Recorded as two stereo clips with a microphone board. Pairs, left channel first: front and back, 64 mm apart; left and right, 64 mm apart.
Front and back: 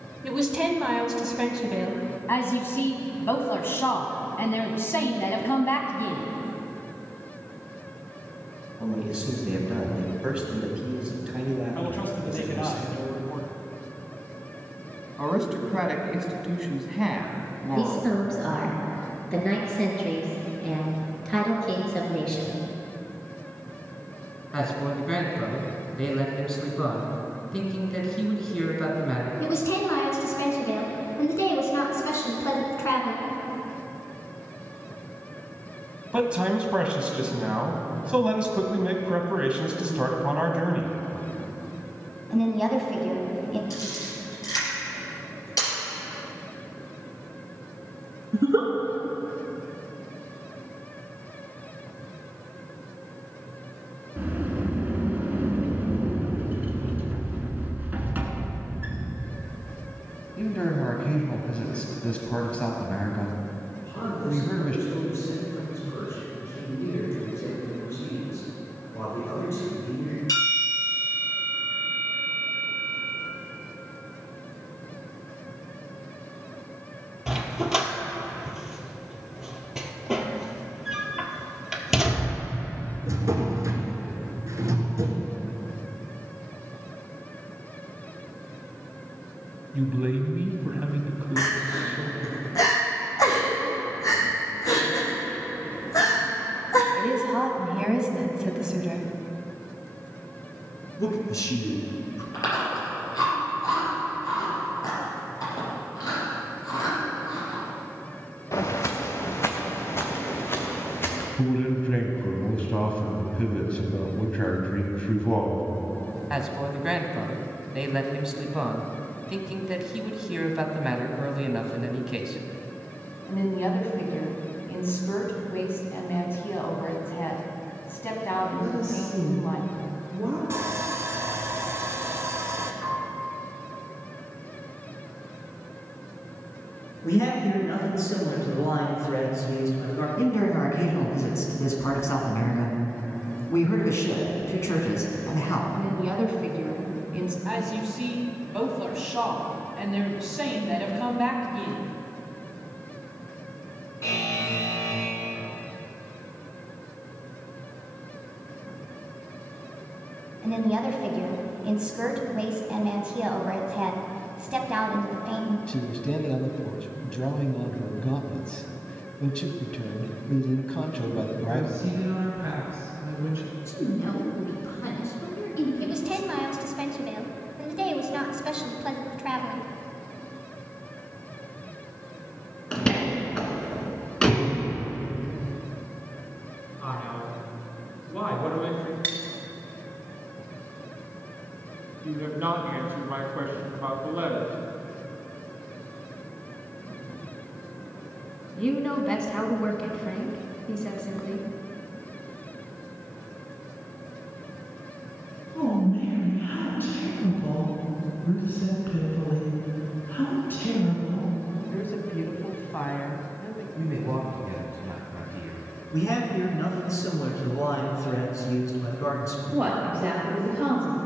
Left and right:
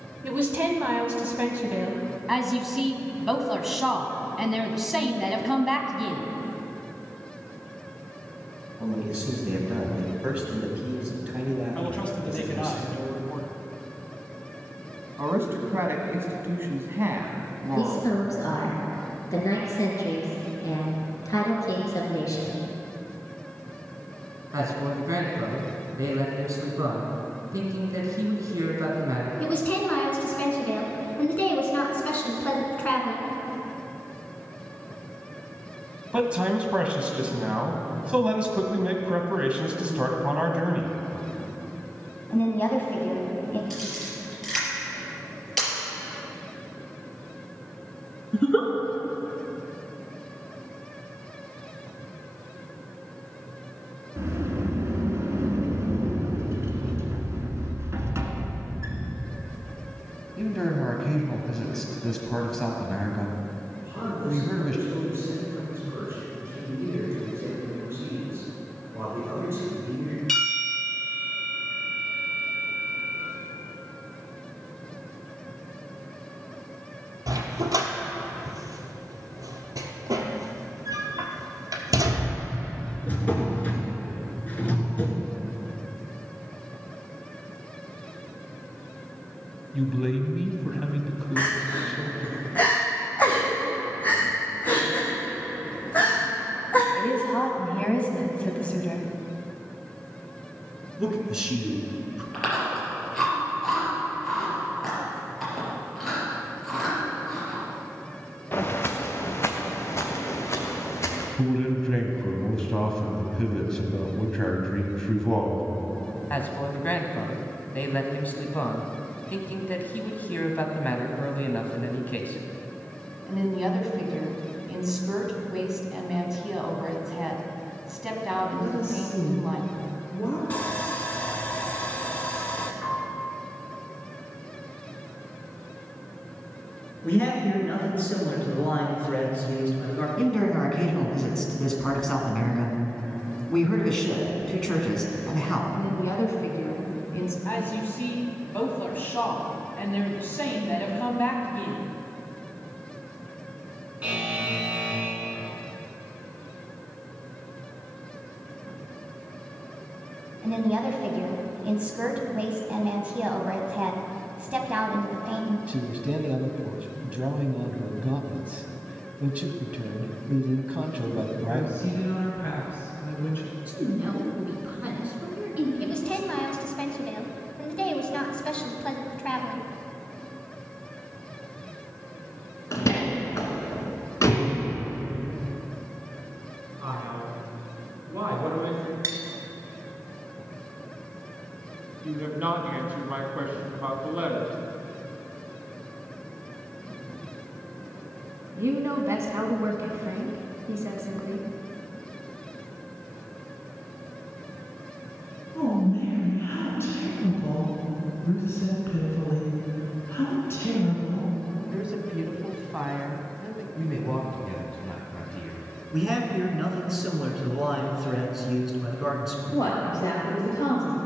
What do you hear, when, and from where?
0.2 s a woman speaking: 105° right, 1.2 m
2.3 s a woman speaking: 5° right, 1.4 m
8.8 s a man speaking: 125° right, 1.7 m
11.8 s a man speaking: 35° left, 1.6 m
15.2 s a man speaking: 100° right, 1.5 m
17.8 s a woman speaking: 80° left, 4 m
24.5 s a man speaking: 75° right, 2.5 m
29.4 s a woman speaking: 30° left, 2.5 m
36.1 s a man speaking: 135° right, 1.4 m
42.3 s a woman speaking: 90° left, 1.3 m
43.7 s a camera shutter: 5° left, 5 m
48.3 s a giggle: 165° left, 2.0 m
54.2 s a sliding door: 125° right, 1.3 m
60.4 s a man speaking: 20° left, 1.3 m
63.8 s a man speaking: 40° right, 5 m
70.3 s a bell: 5° left, 5 m
77.3 s a dog barking: 95° right, 1.4 m
83.1 s a drawer: 155° left, 1.5 m
89.7 s a man speaking: straight behind, 1.2 m
91.4 s crying: 25° left, 2.5 m
96.9 s a woman speaking: 120° left, 1.0 m
101.0 s a man speaking: 10° right, 2 m
102.3 s chewing: 5° left, 4 m
108.5 s footsteps: 35° left, 1.0 m; by 111.3 s 55° left, 2.5 m
111.4 s a man speaking: 30° left, 1.5 m
116.3 s a man speaking: 110° left, 1.2 m
123.3 s a woman speaking: 10° right, 1.8 m
128.6 s a woman speaking: 125° left, 2.5 m
130.5 s sawing: 150° left, 1.0 m
132.8 s a piano: 25° left, 3 m
137.0 s a man speaking: 30° left, 3 m
140.2 s a man speaking: 15° left, 2 m
145.7 s a woman speaking: 110° left, 1.7 m
147.4 s a woman speaking: 105° left, 1.7 m
154.0 s a buzzer: 20° right, 2.5 m
160.4 s a woman speaking: 125° right, 1.2 m
165.7 s a man speaking: 55° right, 1.1 m
171.5 s a woman speaking: 140° left, 3 m
173.5 s a woman speaking: 30° right, 2 m
175.8 s a woman speaking: 130° left, 1.2 m
182.7 s a door slam: 75° left, 1.7 m
186.8 s a man speaking: 70° right, 2.5 m
189.0 s cutlery clinking: 65° right, 1.5 m
192.0 s a woman speaking: 140° right, 1.5 m
198.6 s a woman speaking: 70° right, 1.7 m
205.6 s a woman speaking: 50° left, 2.5 m
211.7 s a woman speaking: 30° right, 1.5 m
213.8 s a man speaking: 155° left, 1.4 m
215.9 s a man speaking: 5° right, 2.5 m
219.5 s a woman speaking: 110° left, 3.5 m